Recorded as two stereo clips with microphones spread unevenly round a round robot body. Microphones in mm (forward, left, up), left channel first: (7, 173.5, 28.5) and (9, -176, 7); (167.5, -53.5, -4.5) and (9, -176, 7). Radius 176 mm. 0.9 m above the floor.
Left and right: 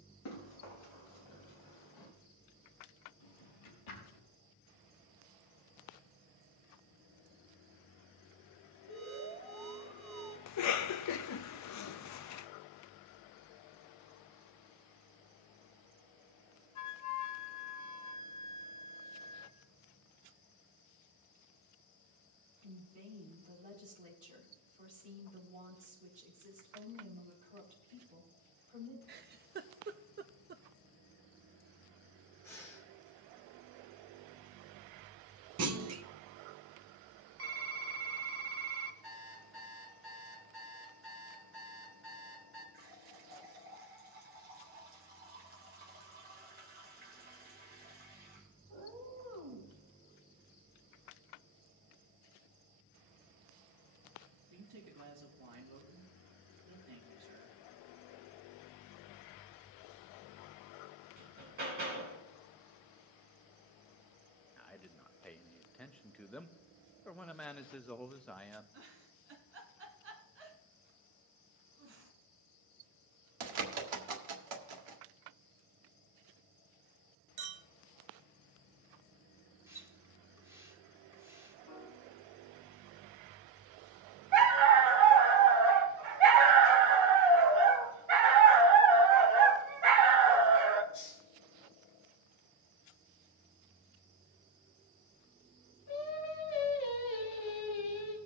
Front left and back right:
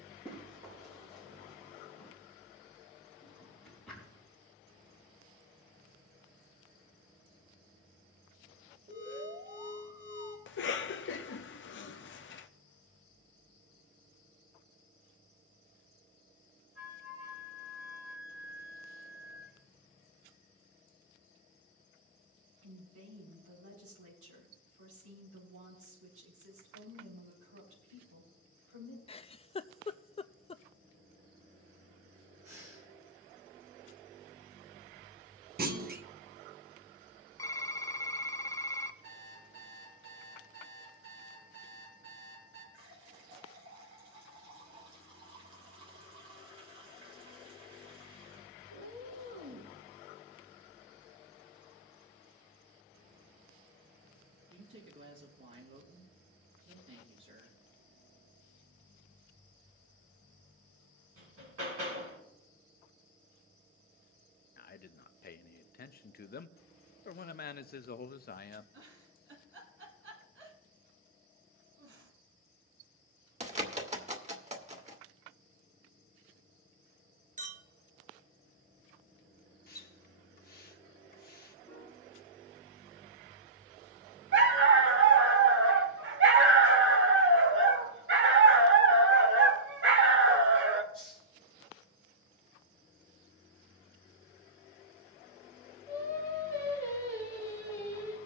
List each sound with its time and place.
0.2 s running footsteps: 140° left, 5.5 m; by 2.1 s 125° left, 5.5 m
3.2 s a drawer: 125° left, 3.5 m
8.9 s an alarm: 115° right, 3.5 m
10.5 s a cough: 50° left, 0.7 m
16.8 s a flute: 135° left, 0.8 m
22.6 s a woman speaking: 160° right, 5 m
29.1 s a giggle: 30° right, 0.5 m
32.4 s breathing: 175° left, 2.5 m
35.6 s a clunk: 115° right, 1.1 m
37.4 s typing on a keyboard: 40° right, 0.8 m
39.0 s an alarm clock: straight behind, 6.5 m
42.7 s a running tap: 155° right, 2.5 m
48.7 s a cat meowing: 135° right, 3.5 m
54.5 s a man speaking: 125° right, 2.5 m
61.2 s hammering: 155° right, 4 m
64.6 s a man speaking: straight ahead, 0.5 m
68.7 s a giggle: 145° right, 1.9 m
73.4 s a bird: 85° right, 1.8 m
77.4 s a clink: 85° right, 1.5 m
79.7 s a splash: 5° right, 1.6 m
81.7 s a piano: 125° left, 7 m
84.3 s a dog barking: 130° right, 1.0 m
90.9 s a hiss: 135° left, 4 m
95.9 s singing: 110° left, 3.5 m